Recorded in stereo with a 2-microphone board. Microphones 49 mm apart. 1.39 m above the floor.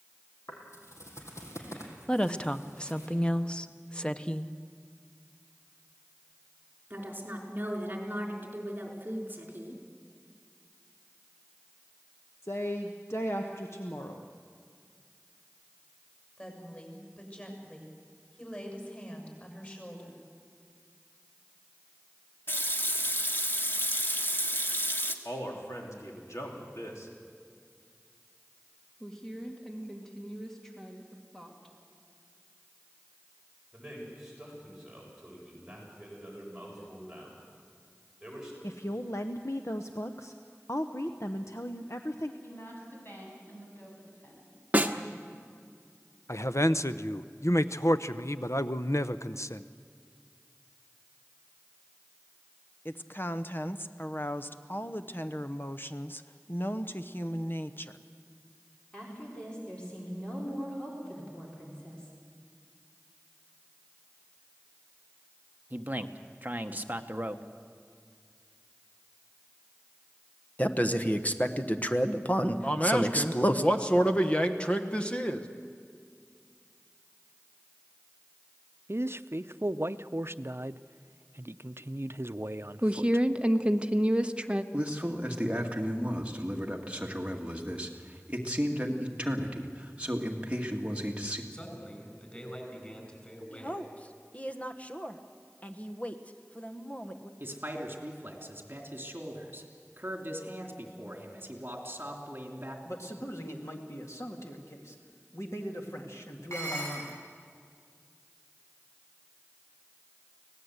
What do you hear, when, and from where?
0.5 s footsteps: 65° left (ahead or behind), 3.5 m; by 3.1 s 70° left (ahead or behind), 4.5 m
2.1 s a woman speaking: 20° left (ahead or behind), 0.8 m
6.9 s a woman speaking: 40° right (ahead or behind), 4.5 m
12.4 s a woman speaking: 60° left (ahead or behind), 1.2 m
16.4 s a woman speaking: 35° left (ahead or behind), 6.5 m
22.5 s a running tap: 45° left (ahead or behind), 1.6 m
25.2 s a man speaking: 85° left, 3.5 m
29.0 s a woman speaking: 10° left (ahead or behind), 3 m
33.7 s a man speaking: 10° right (ahead or behind), 7.5 m
38.6 s a woman speaking: 70° left (ahead or behind), 0.8 m
42.4 s a woman speaking: 45° left (ahead or behind), 8.5 m
44.7 s a snare drum: 30° right (ahead or behind), 1.1 m
46.3 s a man speaking: 70° left (ahead or behind), 0.6 m
52.9 s a woman speaking: 40° left (ahead or behind), 0.9 m
58.9 s a woman speaking: 20° left (ahead or behind), 4.5 m
65.7 s a man speaking: 35° right (ahead or behind), 1.1 m
70.6 s a man speaking: 30° left (ahead or behind), 1.1 m
72.6 s a man speaking: 20° left (ahead or behind), 1.3 m
78.9 s a man speaking: 50° right (ahead or behind), 0.5 m
82.8 s a woman speaking: 20° right (ahead or behind), 0.9 m
84.7 s a man speaking: 25° right (ahead or behind), 2 m
91.5 s a man speaking: 25° left (ahead or behind), 6 m
93.5 s a woman speaking: 25° left (ahead or behind), 1.4 m
97.4 s a man speaking: 45° right (ahead or behind), 3 m
102.8 s a man speaking: 70° left (ahead or behind), 2.0 m
106.5 s dishes clattering: 75° left (ahead or behind), 7 m